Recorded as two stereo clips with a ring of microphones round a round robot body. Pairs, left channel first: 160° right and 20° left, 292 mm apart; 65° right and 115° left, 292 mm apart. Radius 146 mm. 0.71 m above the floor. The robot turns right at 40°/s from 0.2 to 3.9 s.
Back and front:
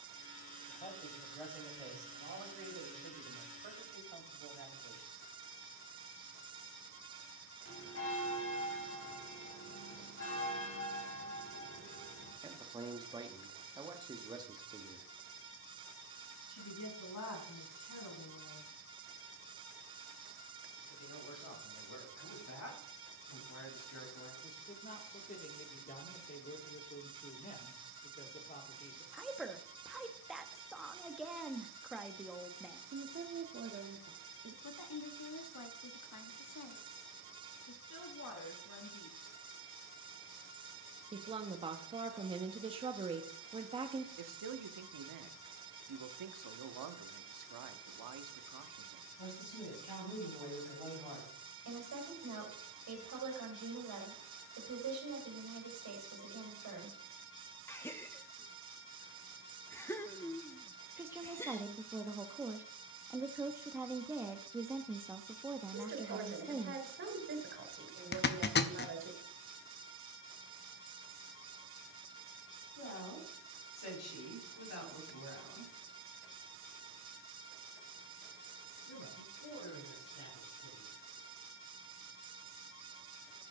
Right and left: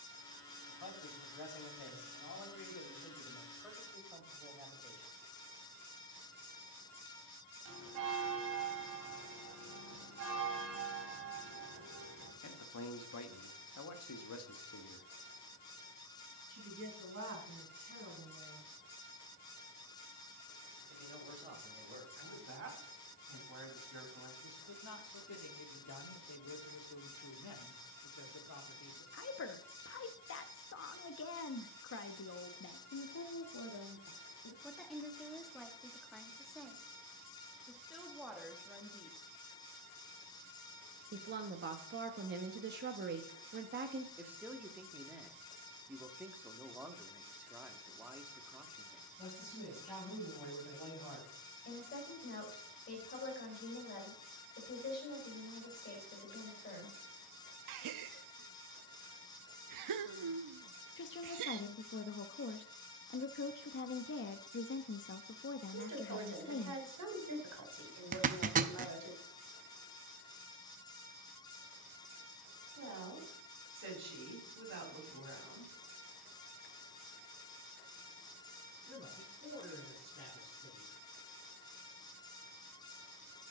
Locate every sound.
0.7 s a man speaking: 95° right, 3.5 m; by 5.1 s 35° left, 3.5 m
7.7 s a bell: 160° left, 4 m
12.4 s a man speaking: 50° right, 1.1 m
16.5 s a woman speaking: 165° left, 6.5 m
20.8 s a man speaking: straight behind, 4 m
22.2 s a man speaking: 160° left, 4 m
24.4 s a man speaking: 95° right, 2 m
29.1 s a woman speaking: 65° right, 0.9 m
32.9 s a woman speaking: 30° right, 1.0 m
34.6 s a woman speaking: 155° right, 1.2 m
37.7 s a woman speaking: 160° right, 1.2 m
41.1 s a woman speaking: 85° left, 0.9 m
44.2 s a man speaking: 30° left, 1.1 m
49.2 s a man speaking: 150° right, 5 m
51.6 s a woman speaking: 10° right, 4 m
57.7 s a gasp: 120° left, 0.6 m
61.0 s a woman speaking: 55° right, 0.7 m
65.7 s a woman speaking: 75° left, 2.5 m
68.1 s a zipper: 165° left, 0.6 m
72.8 s a woman speaking: 165° left, 4.5 m
78.9 s a man speaking: 170° left, 7.5 m